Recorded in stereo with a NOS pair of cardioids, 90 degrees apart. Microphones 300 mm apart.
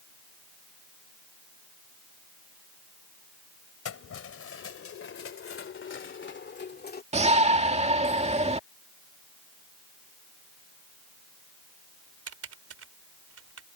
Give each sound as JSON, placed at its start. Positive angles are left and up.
{"t": 3.9, "sound": "keys jangling", "azimuth_deg": 50}
{"t": 7.1, "sound": "a shout", "azimuth_deg": -20}
{"t": 12.3, "sound": "typing on a keyboard", "azimuth_deg": -50}